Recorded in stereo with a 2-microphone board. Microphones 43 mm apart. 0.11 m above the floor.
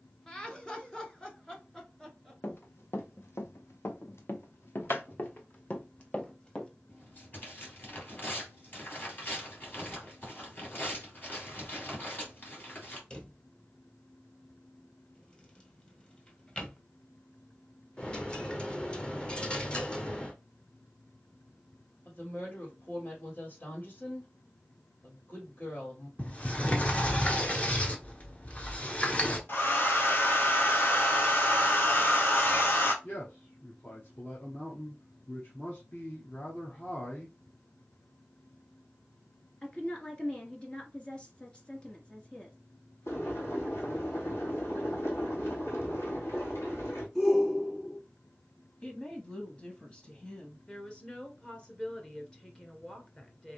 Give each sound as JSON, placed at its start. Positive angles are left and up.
{"t": 0.3, "sound": "laughter", "side_deg": 20, "distance_m": 1.1}
{"t": 2.4, "sound": "running footsteps", "side_deg": 65, "distance_m": 1.4}
{"t": 6.9, "sound": "tearing paper", "side_deg": 45, "distance_m": 3.0}
{"t": 13.1, "sound": "a drawer", "side_deg": 25, "distance_m": 1.6}
{"t": 18.0, "sound": "a dropped coin", "side_deg": 25, "distance_m": 0.8}
{"t": 22.1, "sound": "a woman speaking", "side_deg": 45, "distance_m": 2.5}
{"t": 26.2, "sound": "a sliding door", "side_deg": 30, "distance_m": 1.1}
{"t": 29.5, "sound": "a hair dryer", "side_deg": 50, "distance_m": 1.4}
{"t": 33.0, "sound": "a man speaking", "side_deg": 45, "distance_m": 1.6}
{"t": 39.6, "sound": "a woman speaking", "side_deg": 25, "distance_m": 1.5}
{"t": 43.1, "sound": "boiling", "side_deg": 75, "distance_m": 2.5}
{"t": 47.1, "sound": "a shout", "side_deg": 10, "distance_m": 1.5}
{"t": 48.8, "sound": "a woman speaking", "side_deg": 25, "distance_m": 2.0}
{"t": 50.7, "sound": "a woman speaking", "side_deg": 25, "distance_m": 1.4}